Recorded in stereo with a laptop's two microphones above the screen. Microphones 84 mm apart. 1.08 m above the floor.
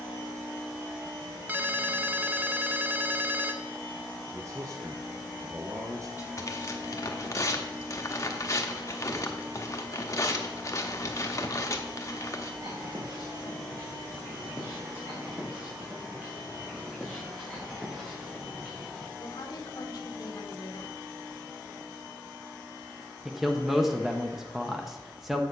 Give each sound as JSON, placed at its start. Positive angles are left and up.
{"t": 1.5, "sound": "a ringtone", "side_deg": -25, "distance_m": 0.6}
{"t": 4.3, "sound": "a man speaking", "side_deg": -35, "distance_m": 0.6}
{"t": 6.2, "sound": "tearing paper", "side_deg": 40, "distance_m": 0.8}
{"t": 12.6, "sound": "footsteps", "side_deg": -60, "distance_m": 3.5}
{"t": 19.2, "sound": "a woman speaking", "side_deg": 60, "distance_m": 1.2}
{"t": 23.2, "sound": "a man speaking", "side_deg": -5, "distance_m": 0.6}